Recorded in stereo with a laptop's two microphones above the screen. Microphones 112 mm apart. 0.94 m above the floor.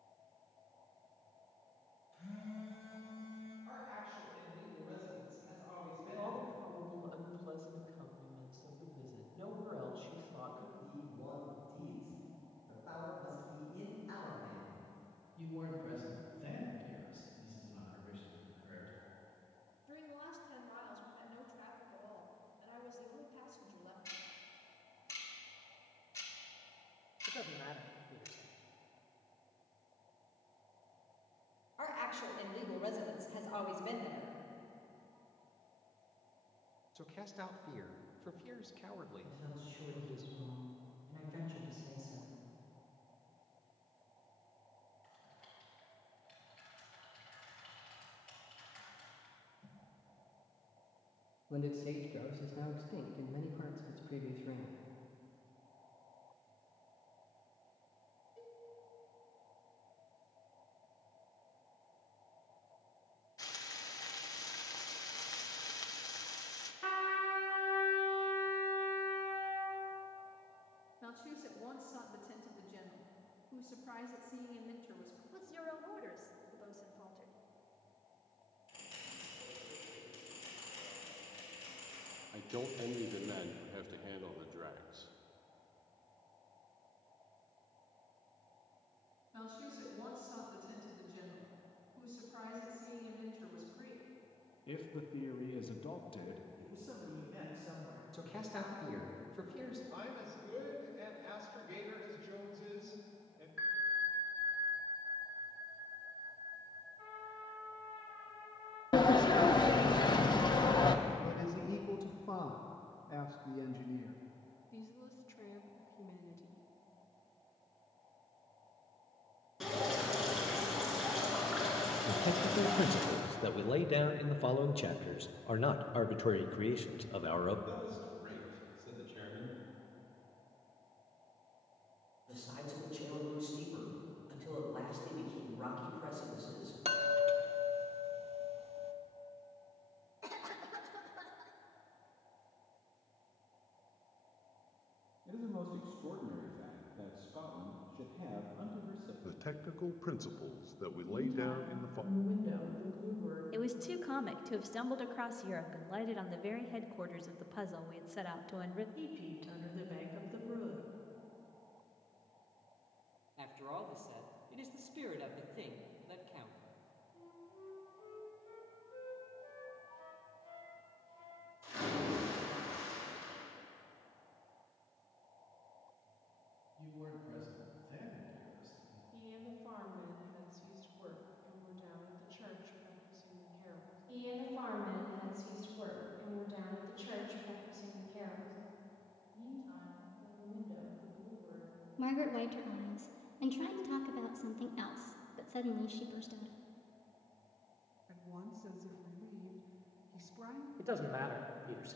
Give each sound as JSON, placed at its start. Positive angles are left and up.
{"t": 2.1, "sound": "a phone buzzing", "side_deg": 20, "distance_m": 3.5}
{"t": 3.6, "sound": "a woman speaking", "side_deg": -15, "distance_m": 4.0}
{"t": 6.0, "sound": "a woman speaking", "side_deg": -50, "distance_m": 2.0}
{"t": 10.8, "sound": "a man speaking", "side_deg": 30, "distance_m": 3.5}
{"t": 15.4, "sound": "a man speaking", "side_deg": 15, "distance_m": 3.0}
{"t": 19.9, "sound": "a woman speaking", "side_deg": 75, "distance_m": 2.5}
{"t": 24.1, "sound": "ticking", "side_deg": 30, "distance_m": 1.6}
{"t": 27.3, "sound": "a man speaking", "side_deg": 30, "distance_m": 0.7}
{"t": 31.8, "sound": "a woman speaking", "side_deg": 70, "distance_m": 1.8}
{"t": 37.0, "sound": "a man speaking", "side_deg": 0, "distance_m": 0.7}
{"t": 39.2, "sound": "a woman speaking", "side_deg": -40, "distance_m": 2.5}
{"t": 45.0, "sound": "typing on a keyboard", "side_deg": 10, "distance_m": 2.5}
{"t": 51.5, "sound": "a man speaking", "side_deg": 75, "distance_m": 0.8}
{"t": 58.4, "sound": "a cowbell", "side_deg": 0, "distance_m": 2.0}
{"t": 63.4, "sound": "frying", "side_deg": 30, "distance_m": 0.6}
{"t": 66.8, "sound": "a trumpet", "side_deg": 20, "distance_m": 2.0}
{"t": 71.0, "sound": "a woman speaking", "side_deg": 15, "distance_m": 0.7}
{"t": 75.3, "sound": "a woman speaking", "side_deg": 5, "distance_m": 1.0}
{"t": 78.7, "sound": "a bell", "side_deg": 45, "distance_m": 4.5}
{"t": 82.3, "sound": "a man speaking", "side_deg": -40, "distance_m": 0.7}
{"t": 89.3, "sound": "a woman speaking", "side_deg": -40, "distance_m": 5.0}
{"t": 94.7, "sound": "a man speaking", "side_deg": 50, "distance_m": 0.9}
{"t": 96.6, "sound": "a man speaking", "side_deg": -20, "distance_m": 2.0}
{"t": 98.1, "sound": "a man speaking", "side_deg": 0, "distance_m": 1.2}
{"t": 99.9, "sound": "a woman speaking", "side_deg": -30, "distance_m": 2.0}
{"t": 103.6, "sound": "a bell", "side_deg": -15, "distance_m": 1.3}
{"t": 107.0, "sound": "a trumpet", "side_deg": 20, "distance_m": 5.0}
{"t": 108.9, "sound": "a sliding door", "side_deg": 40, "distance_m": 0.7}
{"t": 111.2, "sound": "a man speaking", "side_deg": 35, "distance_m": 0.8}
{"t": 114.7, "sound": "a woman speaking", "side_deg": 25, "distance_m": 0.8}
{"t": 119.6, "sound": "dripping", "side_deg": 0, "distance_m": 2.5}
{"t": 122.1, "sound": "a man speaking", "side_deg": 65, "distance_m": 0.6}
{"t": 127.7, "sound": "a man speaking", "side_deg": -30, "distance_m": 3.0}
{"t": 132.3, "sound": "a man speaking", "side_deg": -10, "distance_m": 3.5}
{"t": 136.8, "sound": "a chime", "side_deg": -65, "distance_m": 0.8}
{"t": 140.2, "sound": "a cough", "side_deg": -30, "distance_m": 0.8}
{"t": 145.2, "sound": "a man speaking", "side_deg": -45, "distance_m": 0.9}
{"t": 149.2, "sound": "a man speaking", "side_deg": 30, "distance_m": 0.6}
{"t": 151.0, "sound": "a woman speaking", "side_deg": -35, "distance_m": 2.5}
{"t": 153.5, "sound": "a woman speaking", "side_deg": 0, "distance_m": 0.8}
{"t": 158.9, "sound": "a woman speaking", "side_deg": -20, "distance_m": 1.7}
{"t": 163.4, "sound": "a man speaking", "side_deg": -60, "distance_m": 0.9}
{"t": 167.1, "sound": "a flute", "side_deg": 40, "distance_m": 1.7}
{"t": 171.6, "sound": "a splash", "side_deg": -25, "distance_m": 4.0}
{"t": 176.8, "sound": "a man speaking", "side_deg": -40, "distance_m": 5.0}
{"t": 179.1, "sound": "a woman speaking", "side_deg": -30, "distance_m": 1.8}
{"t": 184.1, "sound": "a woman speaking", "side_deg": 35, "distance_m": 4.0}
{"t": 189.3, "sound": "a woman speaking", "side_deg": -45, "distance_m": 4.0}
{"t": 192.0, "sound": "a woman speaking", "side_deg": 75, "distance_m": 0.9}
{"t": 198.1, "sound": "a woman speaking", "side_deg": -30, "distance_m": 0.9}
{"t": 200.8, "sound": "a man speaking", "side_deg": -25, "distance_m": 1.1}